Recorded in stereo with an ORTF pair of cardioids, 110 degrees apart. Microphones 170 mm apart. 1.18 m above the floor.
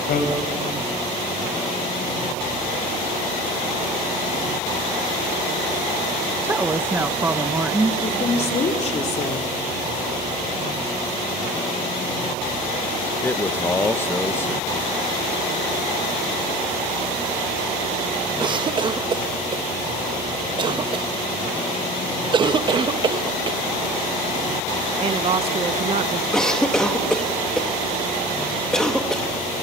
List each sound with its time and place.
0.1 s a bicycle bell: 55° left, 4.5 m
6.4 s a woman speaking: 10° right, 1.0 m
8.0 s a woman speaking: 40° left, 2.5 m
13.2 s a man speaking: 15° left, 0.6 m
18.4 s a cough: 30° right, 1.0 m
25.0 s a woman speaking: 40° right, 0.9 m
26.3 s a cough: 5° left, 2 m